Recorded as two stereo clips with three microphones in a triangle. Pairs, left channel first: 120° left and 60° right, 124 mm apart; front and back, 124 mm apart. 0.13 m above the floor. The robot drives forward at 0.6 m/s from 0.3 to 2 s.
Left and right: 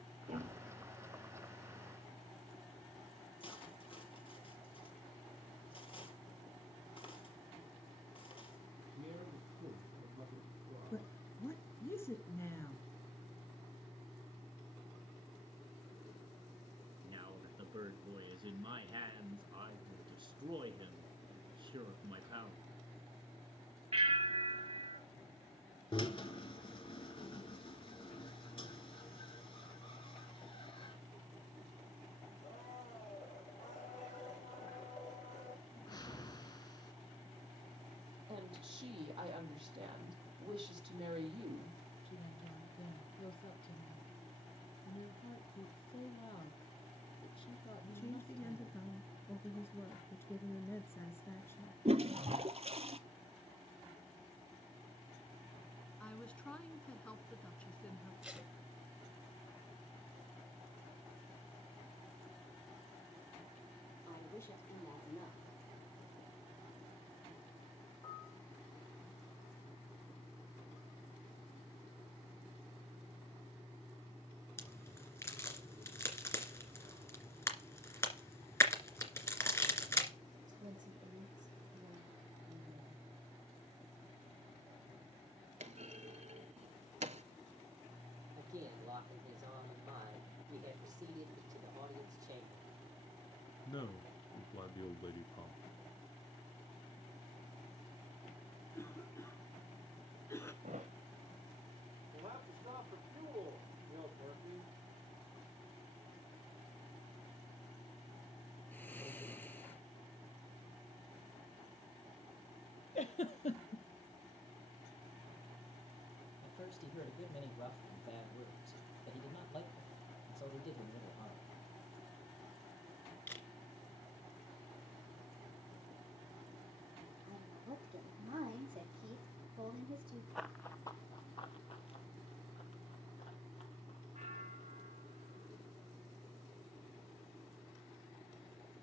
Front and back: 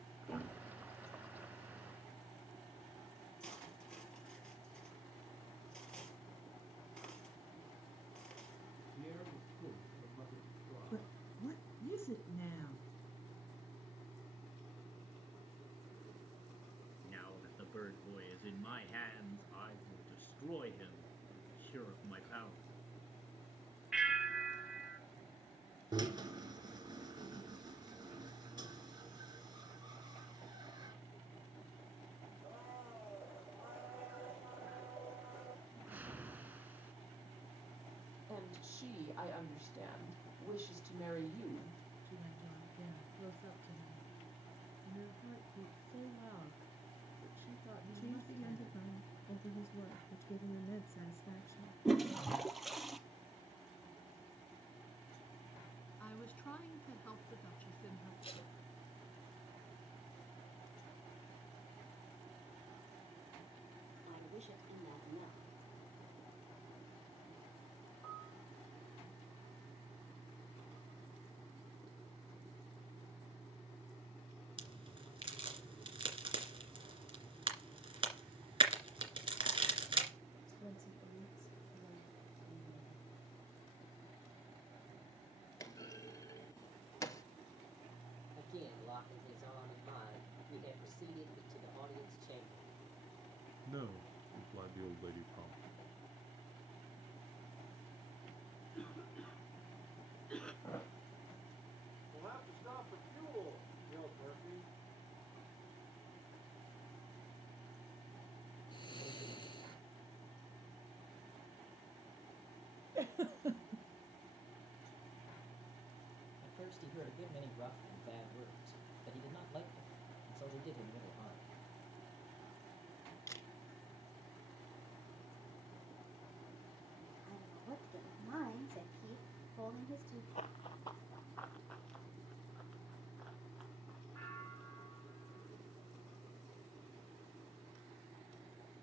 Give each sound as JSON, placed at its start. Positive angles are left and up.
{"t": 0.3, "sound": "a thud", "azimuth_deg": -85, "distance_m": 6.0}
{"t": 3.4, "sound": "cutlery clinking", "azimuth_deg": 80, "distance_m": 2.0}
{"t": 8.9, "sound": "a man speaking", "azimuth_deg": -85, "distance_m": 5.0}
{"t": 10.9, "sound": "a woman speaking", "azimuth_deg": 60, "distance_m": 2.0}
{"t": 17.0, "sound": "a man speaking", "azimuth_deg": -65, "distance_m": 1.6}
{"t": 23.9, "sound": "a bell", "azimuth_deg": -95, "distance_m": 0.6}
{"t": 25.9, "sound": "a drill", "azimuth_deg": 140, "distance_m": 1.4}
{"t": 32.4, "sound": "a blender", "azimuth_deg": 105, "distance_m": 5.0}
{"t": 35.7, "sound": "a whoosh", "azimuth_deg": 115, "distance_m": 0.8}
{"t": 38.3, "sound": "a woman speaking", "azimuth_deg": -105, "distance_m": 5.0}
{"t": 42.0, "sound": "a woman speaking", "azimuth_deg": 115, "distance_m": 1.8}
{"t": 47.9, "sound": "a woman speaking", "azimuth_deg": 60, "distance_m": 1.6}
{"t": 51.9, "sound": "a toilet flushing", "azimuth_deg": -90, "distance_m": 0.8}
{"t": 56.0, "sound": "a woman speaking", "azimuth_deg": 55, "distance_m": 1.1}
{"t": 58.2, "sound": "tape being pulled", "azimuth_deg": 25, "distance_m": 2.0}
{"t": 64.1, "sound": "a woman speaking", "azimuth_deg": -175, "distance_m": 3.0}
{"t": 68.0, "sound": "a piano", "azimuth_deg": 75, "distance_m": 5.0}
{"t": 74.6, "sound": "a crack", "azimuth_deg": 180, "distance_m": 2.5}
{"t": 80.5, "sound": "a woman speaking", "azimuth_deg": -120, "distance_m": 5.5}
{"t": 85.6, "sound": "a clunk", "azimuth_deg": -60, "distance_m": 0.7}
{"t": 88.3, "sound": "a man speaking", "azimuth_deg": -120, "distance_m": 6.0}
{"t": 93.7, "sound": "a man speaking", "azimuth_deg": 145, "distance_m": 1.3}
{"t": 98.7, "sound": "a cough", "azimuth_deg": 75, "distance_m": 1.3}
{"t": 100.6, "sound": "a thud", "azimuth_deg": -75, "distance_m": 3.0}
{"t": 102.1, "sound": "a man speaking", "azimuth_deg": -105, "distance_m": 7.0}
{"t": 108.7, "sound": "snoring", "azimuth_deg": 45, "distance_m": 0.6}
{"t": 113.0, "sound": "a giggle", "azimuth_deg": 115, "distance_m": 0.9}
{"t": 116.4, "sound": "a man speaking", "azimuth_deg": 95, "distance_m": 4.0}
{"t": 123.3, "sound": "a camera shutter", "azimuth_deg": 55, "distance_m": 0.9}
{"t": 127.2, "sound": "a woman speaking", "azimuth_deg": -105, "distance_m": 6.0}
{"t": 130.3, "sound": "running footsteps", "azimuth_deg": 30, "distance_m": 0.7}
{"t": 134.2, "sound": "a bell", "azimuth_deg": -85, "distance_m": 2.5}